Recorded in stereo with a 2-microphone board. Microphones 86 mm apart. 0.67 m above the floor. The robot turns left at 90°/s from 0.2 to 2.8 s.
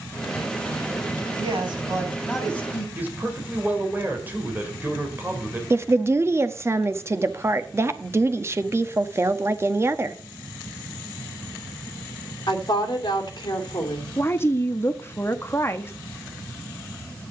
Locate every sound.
1.4 s a man speaking: 90° right, 5 m; by 2.9 s 145° left, 5 m
3.0 s a man speaking: 20° right (ahead or behind), 3 m
5.7 s a woman speaking: 30° right (ahead or behind), 0.8 m
12.5 s a woman speaking: 60° left (ahead or behind), 2.5 m
14.2 s a woman speaking: 30° left (ahead or behind), 0.9 m